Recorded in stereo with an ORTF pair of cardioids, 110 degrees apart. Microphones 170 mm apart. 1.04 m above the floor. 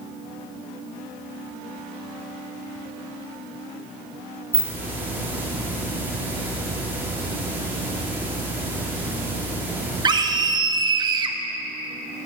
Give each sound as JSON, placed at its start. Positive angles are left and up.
{"t": 4.5, "sound": "a hiss", "azimuth_deg": -10, "distance_m": 2.5}
{"t": 10.0, "sound": "a scream", "azimuth_deg": -25, "distance_m": 1.2}